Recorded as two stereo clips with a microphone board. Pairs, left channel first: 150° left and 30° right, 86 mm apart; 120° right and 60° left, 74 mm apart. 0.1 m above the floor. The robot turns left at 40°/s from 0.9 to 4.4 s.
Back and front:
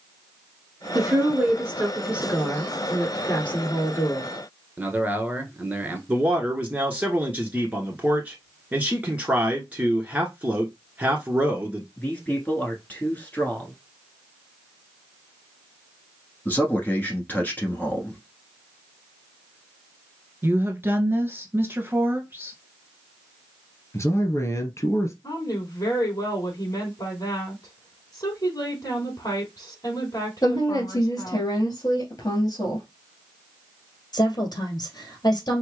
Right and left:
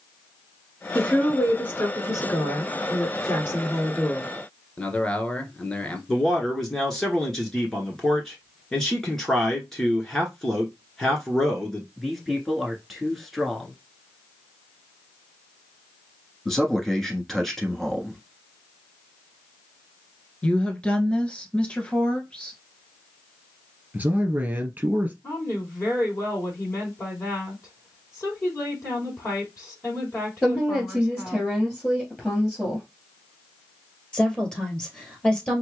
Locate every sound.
0.9 s a woman speaking: 50° right, 2 m; by 4.3 s 175° left, 2 m
4.8 s a man speaking: 70° right, 1.1 m
6.1 s a man speaking: 50° right, 1.1 m
12.0 s a man speaking: 155° left, 1.3 m
16.4 s a man speaking: 165° left, 1.2 m
20.4 s a woman speaking: 60° right, 1.3 m
23.9 s a man speaking: 115° left, 1.5 m
25.2 s a woman speaking: 170° right, 3.5 m
30.4 s a woman speaking: 155° left, 2 m
34.1 s a woman speaking: 165° left, 2 m